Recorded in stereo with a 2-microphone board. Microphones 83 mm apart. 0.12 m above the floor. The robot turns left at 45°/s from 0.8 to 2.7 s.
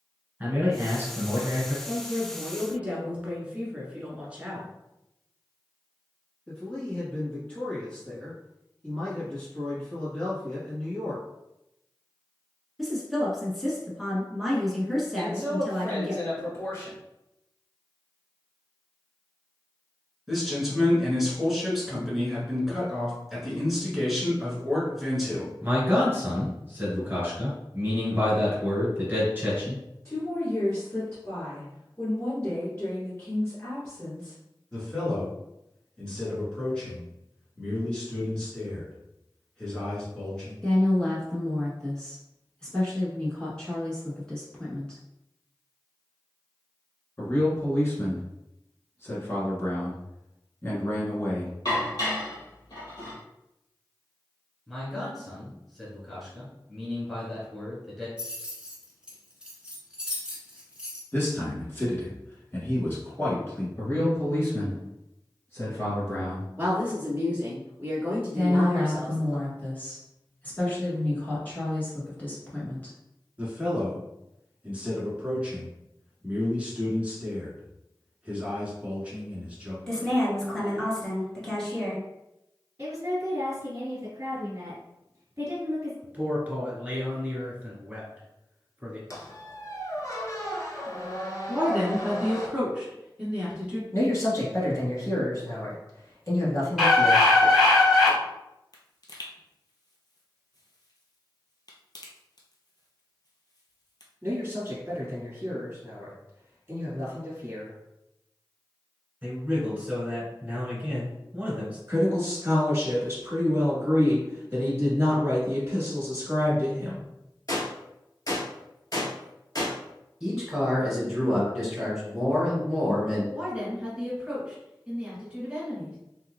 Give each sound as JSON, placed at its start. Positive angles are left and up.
{"t": 0.4, "sound": "a man speaking", "azimuth_deg": -40, "distance_m": 1.8}
{"t": 1.9, "sound": "a woman speaking", "side_deg": -25, "distance_m": 1.2}
{"t": 6.5, "sound": "a man speaking", "side_deg": 15, "distance_m": 1.4}
{"t": 12.8, "sound": "a woman speaking", "side_deg": 0, "distance_m": 1.1}
{"t": 15.2, "sound": "a man speaking", "side_deg": 35, "distance_m": 1.8}
{"t": 20.3, "sound": "a man speaking", "side_deg": 0, "distance_m": 1.2}
{"t": 25.6, "sound": "a man speaking", "side_deg": -25, "distance_m": 1.7}
{"t": 30.1, "sound": "a woman speaking", "side_deg": 35, "distance_m": 1.7}
{"t": 34.7, "sound": "a man speaking", "side_deg": 10, "distance_m": 1.6}
{"t": 40.6, "sound": "a woman speaking", "side_deg": 10, "distance_m": 1.2}
{"t": 47.2, "sound": "a man speaking", "side_deg": 30, "distance_m": 1.1}
{"t": 51.6, "sound": "dishes clattering", "side_deg": 55, "distance_m": 1.9}
{"t": 54.7, "sound": "a man speaking", "side_deg": 5, "distance_m": 1.5}
{"t": 58.2, "sound": "keys jangling", "side_deg": -10, "distance_m": 1.1}
{"t": 61.1, "sound": "a man speaking", "side_deg": 30, "distance_m": 1.3}
{"t": 63.8, "sound": "a man speaking", "side_deg": 30, "distance_m": 1.8}
{"t": 66.6, "sound": "a woman speaking", "side_deg": -20, "distance_m": 1.1}
{"t": 68.3, "sound": "a woman speaking", "side_deg": 20, "distance_m": 1.4}
{"t": 73.4, "sound": "a man speaking", "side_deg": -15, "distance_m": 1.1}
{"t": 79.9, "sound": "a woman speaking", "side_deg": 5, "distance_m": 1.5}
{"t": 82.8, "sound": "a woman speaking", "side_deg": -35, "distance_m": 1.4}
{"t": 86.0, "sound": "a man speaking", "side_deg": -20, "distance_m": 1.3}
{"t": 89.1, "sound": "a squeak", "side_deg": 40, "distance_m": 0.7}
{"t": 91.5, "sound": "a woman speaking", "side_deg": -15, "distance_m": 1.1}
{"t": 93.9, "sound": "a man speaking", "side_deg": 40, "distance_m": 1.3}
{"t": 96.8, "sound": "a scream", "side_deg": 0, "distance_m": 1.4}
{"t": 98.7, "sound": "a pop", "side_deg": 55, "distance_m": 0.8}
{"t": 104.2, "sound": "a man speaking", "side_deg": -25, "distance_m": 1.6}
{"t": 109.2, "sound": "a man speaking", "side_deg": -20, "distance_m": 1.6}
{"t": 111.9, "sound": "a woman speaking", "side_deg": -25, "distance_m": 1.4}
{"t": 117.5, "sound": "a gunshot", "side_deg": 50, "distance_m": 1.0}
{"t": 120.2, "sound": "a man speaking", "side_deg": -5, "distance_m": 1.9}
{"t": 123.3, "sound": "a woman speaking", "side_deg": -10, "distance_m": 1.7}